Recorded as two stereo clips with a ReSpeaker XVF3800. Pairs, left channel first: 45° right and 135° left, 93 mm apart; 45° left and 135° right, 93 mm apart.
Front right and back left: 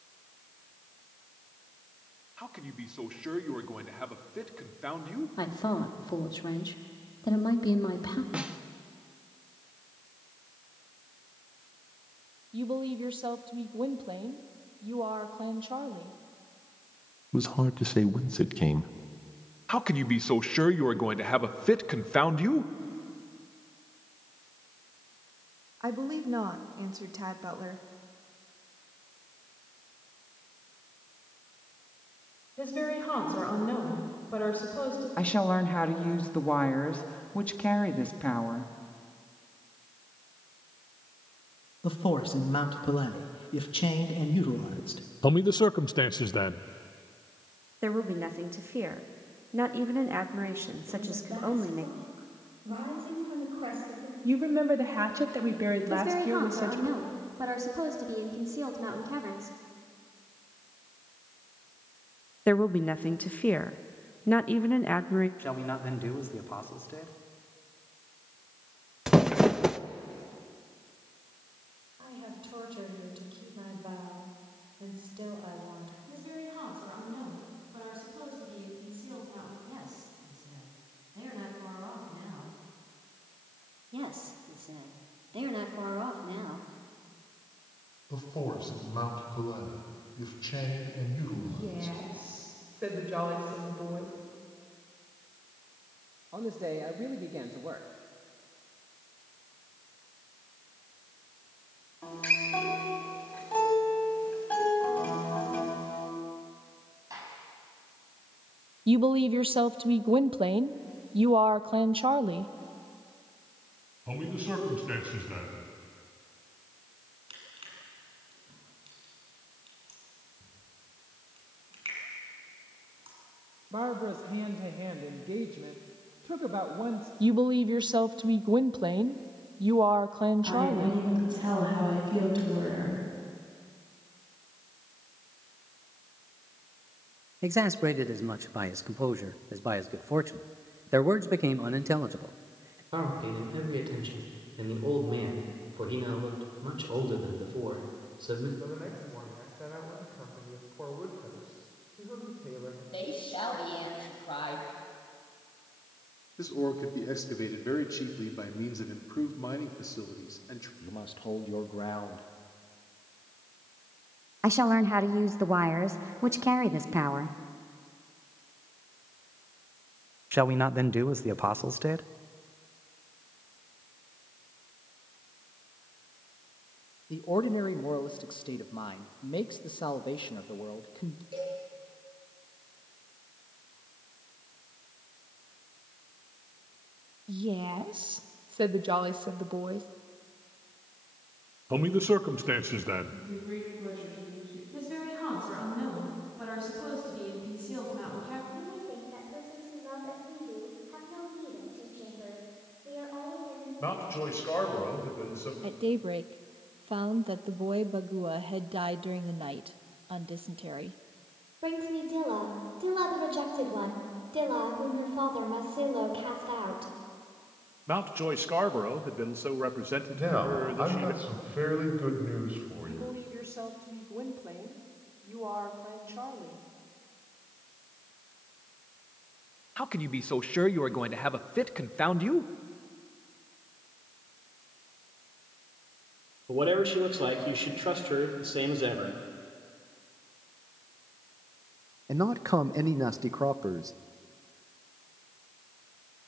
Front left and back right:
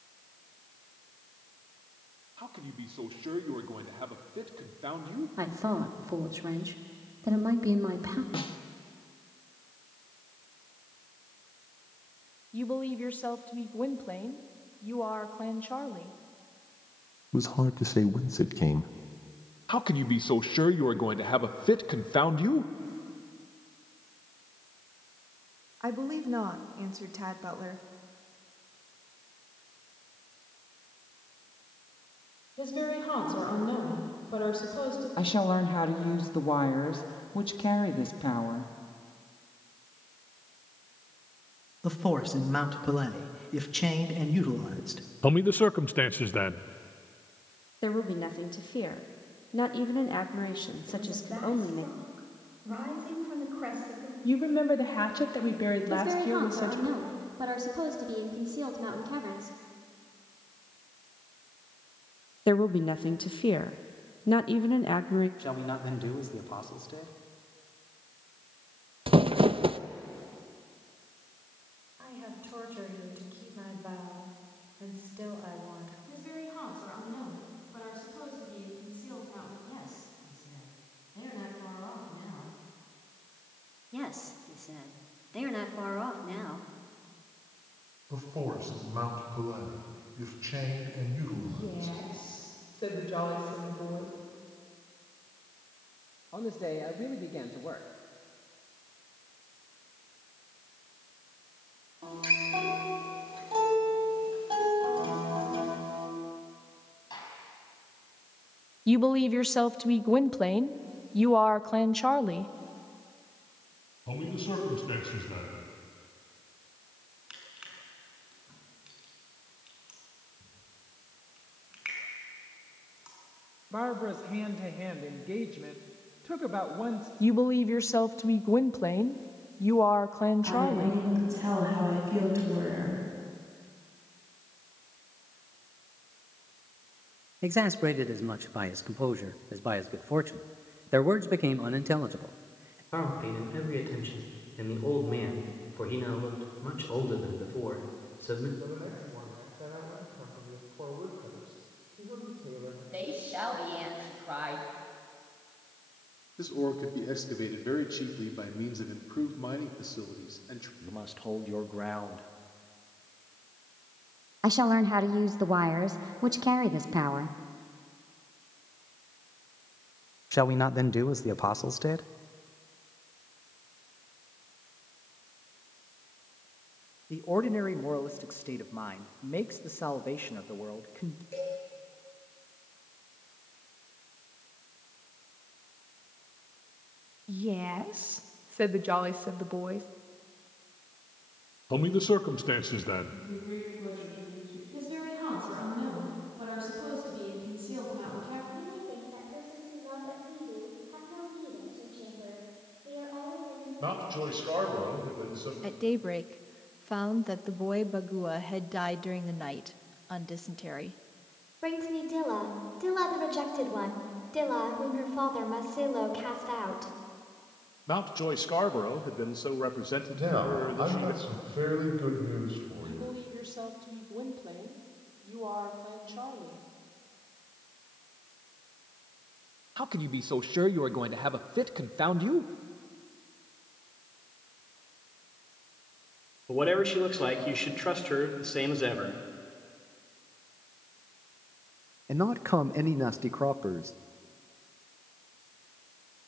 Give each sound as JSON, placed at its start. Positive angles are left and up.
{"t": 2.4, "sound": "a man speaking", "azimuth_deg": -145, "distance_m": 1.9}
{"t": 5.4, "sound": "a woman speaking", "azimuth_deg": -85, "distance_m": 2.0}
{"t": 8.3, "sound": "a snare drum", "azimuth_deg": 60, "distance_m": 1.5}
{"t": 12.5, "sound": "a woman speaking", "azimuth_deg": 115, "distance_m": 1.4}
{"t": 17.3, "sound": "a man speaking", "azimuth_deg": 30, "distance_m": 0.8}
{"t": 19.7, "sound": "a man speaking", "azimuth_deg": 35, "distance_m": 0.9}
{"t": 25.8, "sound": "a woman speaking", "azimuth_deg": 175, "distance_m": 1.6}
{"t": 32.6, "sound": "a woman speaking", "azimuth_deg": 30, "distance_m": 4.0}
{"t": 35.2, "sound": "a woman speaking", "azimuth_deg": 30, "distance_m": 1.5}
{"t": 41.8, "sound": "a man speaking", "azimuth_deg": -45, "distance_m": 1.6}
{"t": 45.2, "sound": "a man speaking", "azimuth_deg": -20, "distance_m": 0.5}
{"t": 47.8, "sound": "a woman speaking", "azimuth_deg": 75, "distance_m": 1.7}
{"t": 50.9, "sound": "a woman speaking", "azimuth_deg": 150, "distance_m": 6.5}
{"t": 54.2, "sound": "a woman speaking", "azimuth_deg": 85, "distance_m": 2.5}
{"t": 55.9, "sound": "a woman speaking", "azimuth_deg": -170, "distance_m": 2.0}
{"t": 62.5, "sound": "a woman speaking", "azimuth_deg": 30, "distance_m": 0.6}
{"t": 65.4, "sound": "a man speaking", "azimuth_deg": 20, "distance_m": 2.5}
{"t": 69.1, "sound": "crumpling", "azimuth_deg": -140, "distance_m": 0.5}
{"t": 72.0, "sound": "a woman speaking", "azimuth_deg": 160, "distance_m": 5.0}
{"t": 76.1, "sound": "a woman speaking", "azimuth_deg": 120, "distance_m": 8.5}
{"t": 79.7, "sound": "a woman speaking", "azimuth_deg": 90, "distance_m": 8.0}
{"t": 83.9, "sound": "a woman speaking", "azimuth_deg": 135, "distance_m": 3.0}
{"t": 88.1, "sound": "a man speaking", "azimuth_deg": -80, "distance_m": 5.5}
{"t": 91.4, "sound": "a woman speaking", "azimuth_deg": 65, "distance_m": 4.5}
{"t": 96.3, "sound": "a man speaking", "azimuth_deg": 90, "distance_m": 1.6}
{"t": 102.0, "sound": "a guitar", "azimuth_deg": -120, "distance_m": 8.0}
{"t": 107.1, "sound": "a gunshot", "azimuth_deg": 85, "distance_m": 6.5}
{"t": 108.9, "sound": "a woman speaking", "azimuth_deg": 130, "distance_m": 0.7}
{"t": 114.1, "sound": "a man speaking", "azimuth_deg": 60, "distance_m": 5.5}
{"t": 117.3, "sound": "crushing", "azimuth_deg": 145, "distance_m": 7.0}
{"t": 123.7, "sound": "a woman speaking", "azimuth_deg": 145, "distance_m": 1.5}
{"t": 127.2, "sound": "a woman speaking", "azimuth_deg": 100, "distance_m": 0.7}
{"t": 130.4, "sound": "a woman speaking", "azimuth_deg": 170, "distance_m": 9.0}
{"t": 137.4, "sound": "a man speaking", "azimuth_deg": 175, "distance_m": 0.7}
{"t": 142.9, "sound": "a man speaking", "azimuth_deg": 110, "distance_m": 4.5}
{"t": 148.6, "sound": "a man speaking", "azimuth_deg": -140, "distance_m": 4.0}
{"t": 152.9, "sound": "a woman speaking", "azimuth_deg": -65, "distance_m": 6.0}
{"t": 156.4, "sound": "a man speaking", "azimuth_deg": 5, "distance_m": 2.5}
{"t": 160.8, "sound": "a man speaking", "azimuth_deg": -45, "distance_m": 1.6}
{"t": 164.4, "sound": "a woman speaking", "azimuth_deg": -170, "distance_m": 1.1}
{"t": 170.3, "sound": "a man speaking", "azimuth_deg": 80, "distance_m": 0.5}
{"t": 177.1, "sound": "a man speaking", "azimuth_deg": -20, "distance_m": 1.2}
{"t": 181.3, "sound": "a cowbell", "azimuth_deg": 105, "distance_m": 8.5}
{"t": 187.3, "sound": "a woman speaking", "azimuth_deg": 155, "distance_m": 1.0}
{"t": 191.7, "sound": "a man speaking", "azimuth_deg": 75, "distance_m": 1.2}
{"t": 193.1, "sound": "a woman speaking", "azimuth_deg": 95, "distance_m": 8.5}
{"t": 194.7, "sound": "a woman speaking", "azimuth_deg": -150, "distance_m": 8.5}
{"t": 198.5, "sound": "a woman speaking", "azimuth_deg": -160, "distance_m": 5.0}
{"t": 203.8, "sound": "a man speaking", "azimuth_deg": -105, "distance_m": 5.5}
{"t": 205.6, "sound": "a woman speaking", "azimuth_deg": 130, "distance_m": 0.8}
{"t": 211.6, "sound": "a woman speaking", "azimuth_deg": 130, "distance_m": 4.0}
{"t": 217.9, "sound": "a man speaking", "azimuth_deg": 75, "distance_m": 1.4}
{"t": 220.1, "sound": "a man speaking", "azimuth_deg": -150, "distance_m": 4.5}
{"t": 222.8, "sound": "a woman speaking", "azimuth_deg": -165, "distance_m": 3.0}
{"t": 229.8, "sound": "a man speaking", "azimuth_deg": -120, "distance_m": 0.8}
{"t": 236.5, "sound": "a man speaking", "azimuth_deg": 125, "distance_m": 2.5}
{"t": 242.1, "sound": "a man speaking", "azimuth_deg": 175, "distance_m": 0.8}